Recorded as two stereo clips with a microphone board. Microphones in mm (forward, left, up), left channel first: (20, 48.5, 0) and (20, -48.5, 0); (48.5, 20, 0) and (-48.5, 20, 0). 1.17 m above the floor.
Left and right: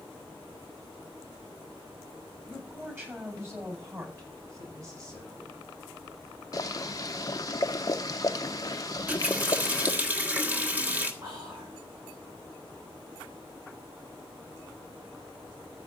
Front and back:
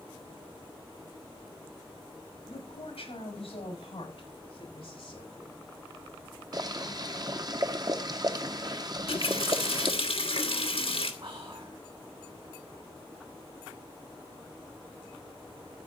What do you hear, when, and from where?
2.5 s a woman speaking: 20° right, 6 m; by 5.5 s 35° right, 9.5 m
6.5 s boiling: 135° left, 0.9 m
8.9 s a running tap: 15° right, 1.6 m
11.2 s whispering: 140° right, 2.0 m